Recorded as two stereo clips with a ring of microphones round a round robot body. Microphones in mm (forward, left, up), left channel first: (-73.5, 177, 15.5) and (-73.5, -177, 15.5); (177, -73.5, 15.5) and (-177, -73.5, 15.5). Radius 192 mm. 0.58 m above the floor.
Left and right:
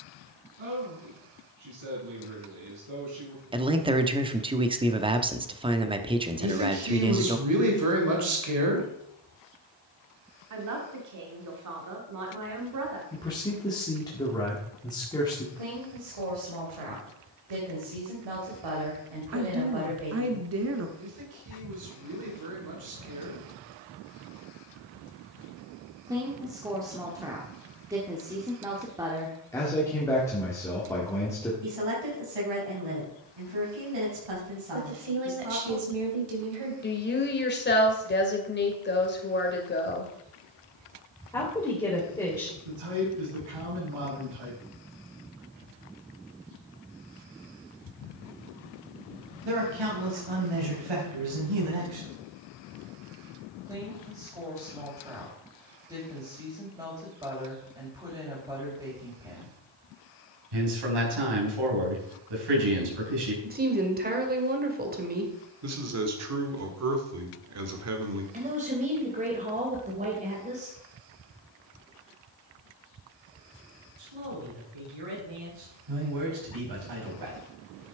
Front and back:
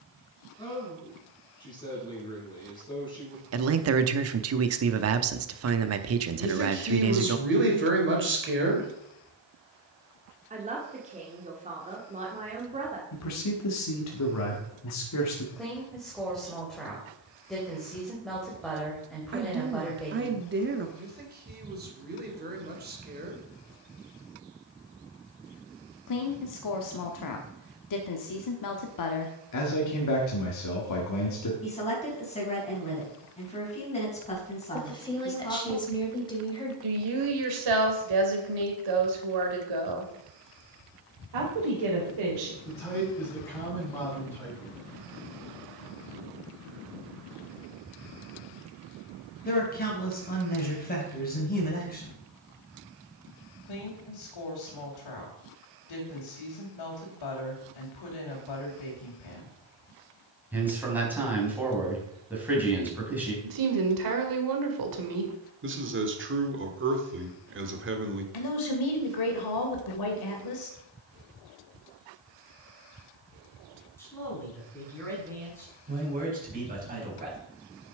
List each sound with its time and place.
0.6 s a man speaking: 75° right, 5.5 m
3.5 s a man speaking: 160° right, 0.8 m
6.4 s a man speaking: 125° right, 3 m
10.5 s a man speaking: 115° right, 1.8 m
13.1 s a man speaking: 15° left, 1.5 m
15.6 s a woman speaking: 90° right, 3 m
19.3 s a woman speaking: 130° right, 1.0 m
21.0 s a man speaking: 120° right, 3 m
26.1 s a woman speaking: 10° right, 1.0 m
29.5 s a man speaking: 10° left, 1.4 m
31.6 s a woman speaking: 70° right, 5 m
34.7 s a woman speaking: 75° right, 3 m
36.8 s a woman speaking: 150° left, 2.5 m
41.3 s a woman speaking: 170° left, 2.5 m
42.6 s a man speaking: 80° right, 5 m
49.5 s a man speaking: 65° right, 3.5 m
53.6 s a woman speaking: 10° right, 2.5 m
60.5 s a man speaking: 95° right, 4.5 m
63.4 s a woman speaking: 155° right, 2 m
65.6 s a man speaking: 130° right, 1.9 m
68.3 s a man speaking: 20° right, 2.5 m
74.0 s a man speaking: 85° right, 5 m
75.9 s a man speaking: 115° right, 5 m